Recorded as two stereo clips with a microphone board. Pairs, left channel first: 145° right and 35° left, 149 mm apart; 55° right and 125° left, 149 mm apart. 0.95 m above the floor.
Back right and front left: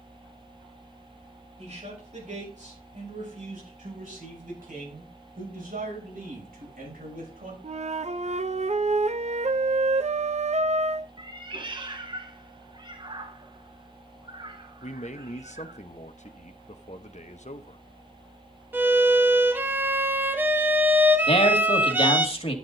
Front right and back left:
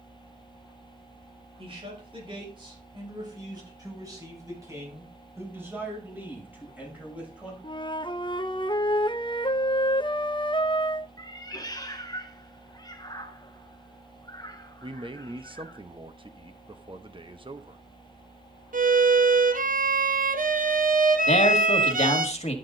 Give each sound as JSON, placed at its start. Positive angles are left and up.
{"t": 1.6, "sound": "a man speaking", "azimuth_deg": 75, "distance_m": 6.0}
{"t": 7.6, "sound": "a flute", "azimuth_deg": 0, "distance_m": 0.6}
{"t": 11.2, "sound": "a cat meowing", "azimuth_deg": -5, "distance_m": 1.2}
{"t": 14.8, "sound": "a man speaking", "azimuth_deg": 180, "distance_m": 0.9}
{"t": 18.7, "sound": "a violin", "azimuth_deg": 110, "distance_m": 0.9}
{"t": 21.3, "sound": "a man speaking", "azimuth_deg": -100, "distance_m": 1.9}